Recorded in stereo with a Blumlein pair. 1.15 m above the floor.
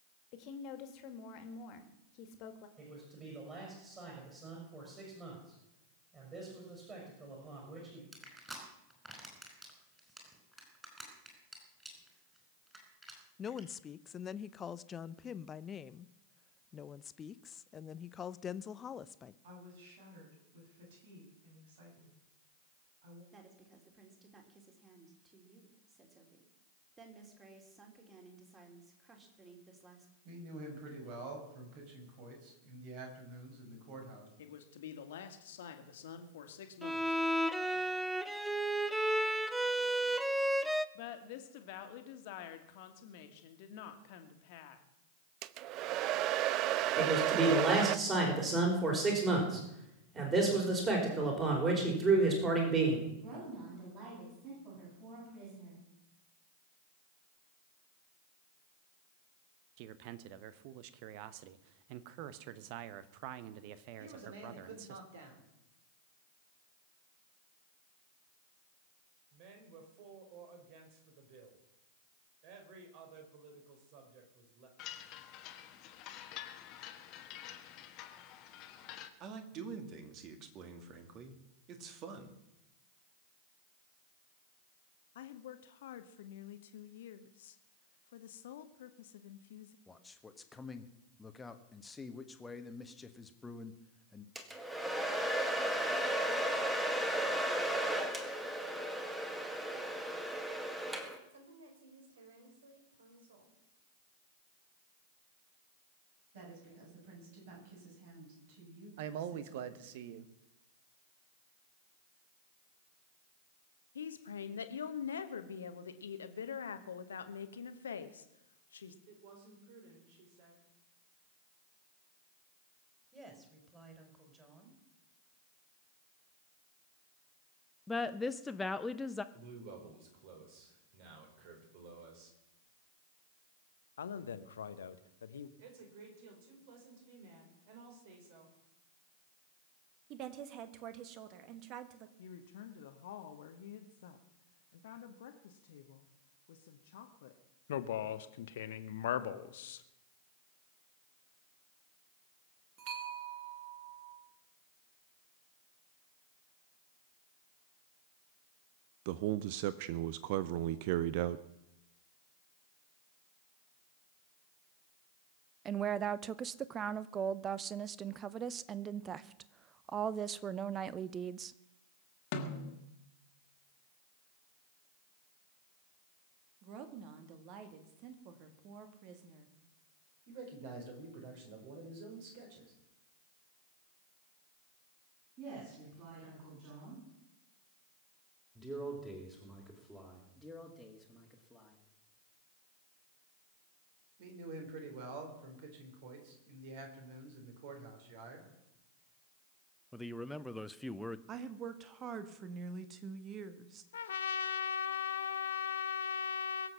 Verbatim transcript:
The king noticed her more and more. He spoke like, It was to be the last sight of the sun for six months, and this was the spectacle upon which he... No one speaks, and then he calls John Pym by name. No one speaks, and then he calls Denzil Hollis by name. I was shattered with fatigue and excitement. I w- that is because the prince did not kiss his hand to you, said Sophie. Then Miss Grey sunk again into silence, crushed beneath this last... We knew him pretty well from pitching quoits in the afternoons in the courthouse. It was to be the last sight of the sun for six months. But this devoutly desired consummation did not come to pass. It was to be the last sight of the sun for six months, and this was the spectacle upon which he threw his parting beam. Ragnar, delighted, sent for her poor prisoner. She repented of her foolish curiosity and cursed her desire of prying into the affairs of her brother and sister. Men were for or against the bill. Every other political subject was left. I like doing things, he explained frankly. It's fun. I had worked hard for nearly two years for the sole purpose of infusing... Watch what's coming, look out and see which way the mischief is brewing and... Something that seizes tyrannously upon the soul. That is because the prince did not kiss his hand to you. I am always glad to see you. He's praying that you'll never be able to eat a bitter apple without making a face. She's, it wasn't prudent, she said. Yes, replied Uncle John. But this devoutly desired... The blue level was close. Now it curved below us. Alan then cried out that he... It's a great deal too pleasant to be man, and I'll stay so. He bent his head toward his shoulder and tried to look... He returned to the hall where he had supped and found a breakfast table with some chocolate. Snowballs containing marbles. The whole deception was cleverly carried out. And where thou tookest the crown of gold, thou sinnest in covetous and in theft. All this were no knightly deeds. Grognon, delighted, sent for her poor prisoner. He recognized a reproduction of one of his own sketches. Yes, replied Uncle John. Dear old days when I could fly. Dear old days when I could fly. We knew him pretty well from pitching quoits in the afternoons in the courthouse yard. Whether you remember those few words... I had worked hard for nearly two years.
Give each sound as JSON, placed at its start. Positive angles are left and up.
{"t": 0.3, "sound": "a woman speaking", "azimuth_deg": 40, "distance_m": 2.0}
{"t": 2.8, "sound": "a man speaking", "azimuth_deg": -20, "distance_m": 6.0}
{"t": 8.1, "sound": "crushing", "azimuth_deg": -10, "distance_m": 4.5}
{"t": 13.4, "sound": "a woman speaking", "azimuth_deg": 25, "distance_m": 0.6}
{"t": 19.4, "sound": "a woman speaking", "azimuth_deg": -55, "distance_m": 6.5}
{"t": 23.3, "sound": "a woman speaking", "azimuth_deg": -20, "distance_m": 4.0}
{"t": 30.2, "sound": "a man speaking", "azimuth_deg": -45, "distance_m": 5.5}
{"t": 34.4, "sound": "a man speaking", "azimuth_deg": 60, "distance_m": 1.9}
{"t": 36.8, "sound": "a violin", "azimuth_deg": 0, "distance_m": 0.6}
{"t": 41.0, "sound": "a woman speaking", "azimuth_deg": 50, "distance_m": 1.9}
{"t": 45.4, "sound": "a hair dryer", "azimuth_deg": -35, "distance_m": 0.5}
{"t": 47.0, "sound": "a man speaking", "azimuth_deg": -20, "distance_m": 5.0}
{"t": 53.2, "sound": "a woman speaking", "azimuth_deg": -35, "distance_m": 9.5}
{"t": 59.8, "sound": "a man speaking", "azimuth_deg": -45, "distance_m": 1.0}
{"t": 64.0, "sound": "a man speaking", "azimuth_deg": -60, "distance_m": 4.0}
{"t": 69.3, "sound": "a man speaking", "azimuth_deg": -45, "distance_m": 4.0}
{"t": 74.8, "sound": "a chime", "azimuth_deg": 40, "distance_m": 1.4}
{"t": 79.2, "sound": "a man speaking", "azimuth_deg": -35, "distance_m": 2.5}
{"t": 85.2, "sound": "a woman speaking", "azimuth_deg": 55, "distance_m": 1.1}
{"t": 89.9, "sound": "a man speaking", "azimuth_deg": 10, "distance_m": 1.4}
{"t": 94.3, "sound": "a hair dryer", "azimuth_deg": -5, "distance_m": 2.0}
{"t": 101.3, "sound": "a woman speaking", "azimuth_deg": -65, "distance_m": 4.5}
{"t": 106.3, "sound": "a woman speaking", "azimuth_deg": -55, "distance_m": 9.0}
{"t": 109.0, "sound": "a man speaking", "azimuth_deg": -50, "distance_m": 1.3}
{"t": 114.0, "sound": "a woman speaking", "azimuth_deg": 70, "distance_m": 1.2}
{"t": 119.1, "sound": "a woman speaking", "azimuth_deg": -50, "distance_m": 5.0}
{"t": 123.1, "sound": "a woman speaking", "azimuth_deg": -10, "distance_m": 4.5}
{"t": 127.9, "sound": "a woman speaking", "azimuth_deg": 10, "distance_m": 0.6}
{"t": 129.3, "sound": "a man speaking", "azimuth_deg": -50, "distance_m": 4.5}
{"t": 134.0, "sound": "a man speaking", "azimuth_deg": 65, "distance_m": 0.9}
{"t": 135.6, "sound": "a woman speaking", "azimuth_deg": -55, "distance_m": 5.5}
{"t": 140.1, "sound": "a woman speaking", "azimuth_deg": -40, "distance_m": 1.6}
{"t": 142.2, "sound": "a woman speaking", "azimuth_deg": 60, "distance_m": 1.1}
{"t": 147.7, "sound": "a man speaking", "azimuth_deg": 60, "distance_m": 1.0}
{"t": 152.8, "sound": "a bell", "azimuth_deg": -45, "distance_m": 2.5}
{"t": 159.1, "sound": "a man speaking", "azimuth_deg": -50, "distance_m": 0.5}
{"t": 165.7, "sound": "a woman speaking", "azimuth_deg": -25, "distance_m": 0.7}
{"t": 172.3, "sound": "a snare drum", "azimuth_deg": 50, "distance_m": 1.9}
{"t": 176.6, "sound": "a woman speaking", "azimuth_deg": -40, "distance_m": 2.0}
{"t": 180.3, "sound": "a man speaking", "azimuth_deg": -50, "distance_m": 5.0}
{"t": 185.4, "sound": "a woman speaking", "azimuth_deg": -40, "distance_m": 9.5}
{"t": 188.6, "sound": "a man speaking", "azimuth_deg": -10, "distance_m": 3.5}
{"t": 190.3, "sound": "a man speaking", "azimuth_deg": 5, "distance_m": 2.5}
{"t": 194.2, "sound": "a man speaking", "azimuth_deg": -55, "distance_m": 4.0}
{"t": 199.9, "sound": "a man speaking", "azimuth_deg": 5, "distance_m": 0.7}
{"t": 201.3, "sound": "a woman speaking", "azimuth_deg": -30, "distance_m": 1.4}
{"t": 203.9, "sound": "a trumpet", "azimuth_deg": 65, "distance_m": 0.8}